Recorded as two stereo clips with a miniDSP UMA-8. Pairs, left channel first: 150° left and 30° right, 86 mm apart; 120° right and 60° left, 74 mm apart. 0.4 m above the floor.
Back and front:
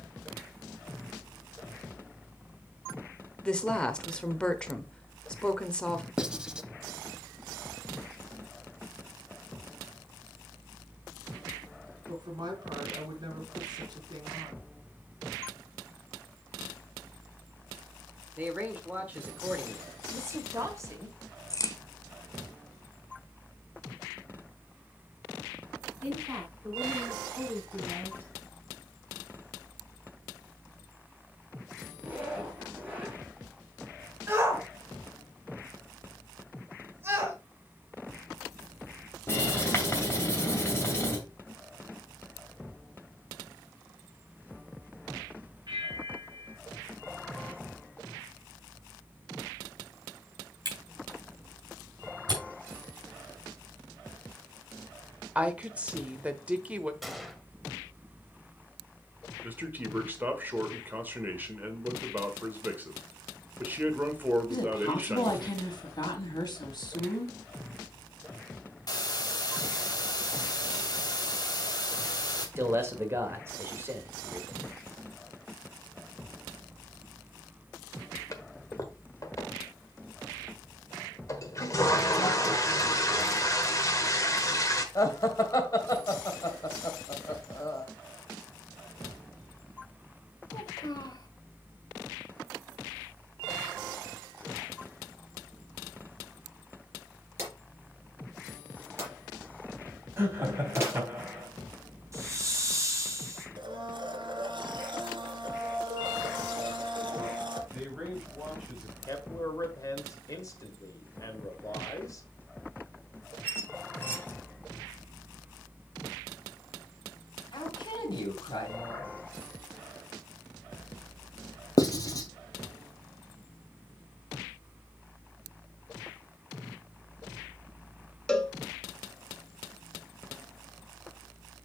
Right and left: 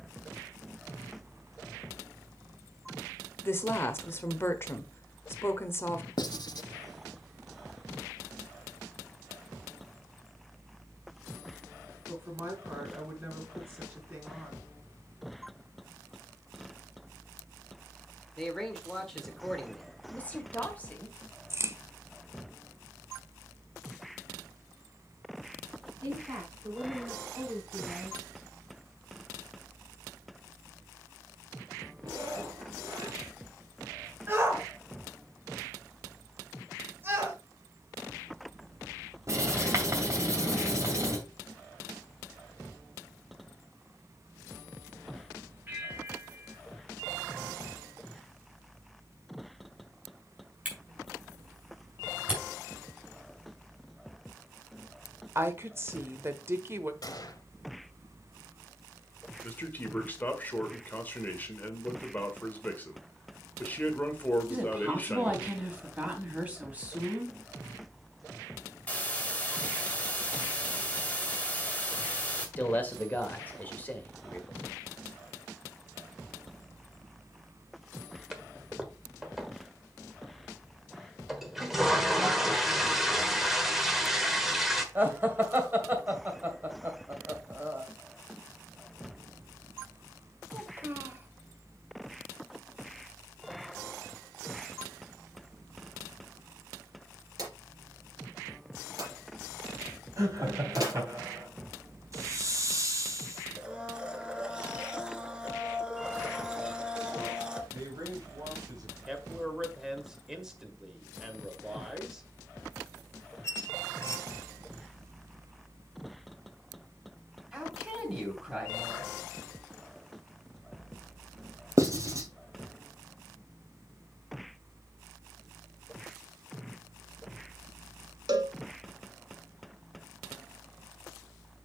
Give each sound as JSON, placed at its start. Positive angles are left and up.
{"t": 3.4, "sound": "a woman speaking", "azimuth_deg": -140, "distance_m": 1.0}
{"t": 6.2, "sound": "writing", "azimuth_deg": -110, "distance_m": 0.8}
{"t": 12.1, "sound": "a woman speaking", "azimuth_deg": 0, "distance_m": 3.5}
{"t": 18.4, "sound": "a man speaking", "azimuth_deg": -45, "distance_m": 1.5}
{"t": 20.1, "sound": "a woman speaking", "azimuth_deg": -60, "distance_m": 1.7}
{"t": 21.5, "sound": "a crack", "azimuth_deg": 105, "distance_m": 0.7}
{"t": 26.0, "sound": "a woman speaking", "azimuth_deg": 30, "distance_m": 3.5}
{"t": 32.0, "sound": "a zipper", "azimuth_deg": 40, "distance_m": 5.0}
{"t": 34.3, "sound": "a shout", "azimuth_deg": 20, "distance_m": 1.1}
{"t": 39.3, "sound": "writing", "azimuth_deg": 95, "distance_m": 2.5}
{"t": 45.7, "sound": "a bell", "azimuth_deg": 0, "distance_m": 4.5}
{"t": 50.6, "sound": "a camera shutter", "azimuth_deg": -10, "distance_m": 3.5}
{"t": 55.4, "sound": "a woman speaking", "azimuth_deg": 35, "distance_m": 0.9}
{"t": 57.0, "sound": "a gunshot", "azimuth_deg": -120, "distance_m": 1.0}
{"t": 59.4, "sound": "a man speaking", "azimuth_deg": -75, "distance_m": 1.4}
{"t": 64.5, "sound": "a woman speaking", "azimuth_deg": 130, "distance_m": 2.5}
{"t": 68.9, "sound": "a hiss", "azimuth_deg": 175, "distance_m": 2.0}
{"t": 72.6, "sound": "a man speaking", "azimuth_deg": -70, "distance_m": 1.5}
{"t": 78.3, "sound": "a toilet flushing", "azimuth_deg": 145, "distance_m": 1.3}
{"t": 85.0, "sound": "laughter", "azimuth_deg": 115, "distance_m": 2.0}
{"t": 90.5, "sound": "a child speaking", "azimuth_deg": 120, "distance_m": 1.2}
{"t": 97.4, "sound": "a drawer", "azimuth_deg": 30, "distance_m": 4.0}
{"t": 100.2, "sound": "laughter", "azimuth_deg": 25, "distance_m": 3.0}
{"t": 102.1, "sound": "a hiss", "azimuth_deg": 20, "distance_m": 1.8}
{"t": 103.6, "sound": "a blender", "azimuth_deg": -15, "distance_m": 1.0}
{"t": 107.7, "sound": "a man speaking", "azimuth_deg": 50, "distance_m": 1.8}
{"t": 109.1, "sound": "a man speaking", "azimuth_deg": 140, "distance_m": 1.6}
{"t": 113.4, "sound": "a squeak", "azimuth_deg": -150, "distance_m": 1.2}
{"t": 117.5, "sound": "a woman speaking", "azimuth_deg": 145, "distance_m": 2.5}
{"t": 121.8, "sound": "writing", "azimuth_deg": 105, "distance_m": 1.6}
{"t": 128.3, "sound": "a cowbell", "azimuth_deg": 70, "distance_m": 0.8}